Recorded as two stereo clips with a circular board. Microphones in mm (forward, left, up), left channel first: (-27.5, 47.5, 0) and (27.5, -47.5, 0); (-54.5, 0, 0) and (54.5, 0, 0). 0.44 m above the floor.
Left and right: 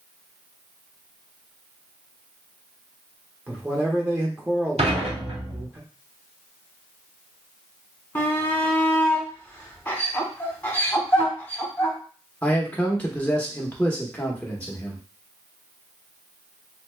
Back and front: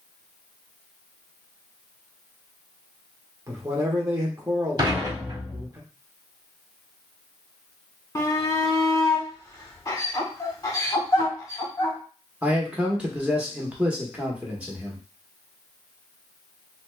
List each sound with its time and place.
3.5 s a man speaking: straight ahead, 0.8 m
4.8 s dishes clattering: 55° right, 1.6 m
8.2 s a shout: 170° left, 1.0 m
12.4 s a man speaking: 60° left, 0.9 m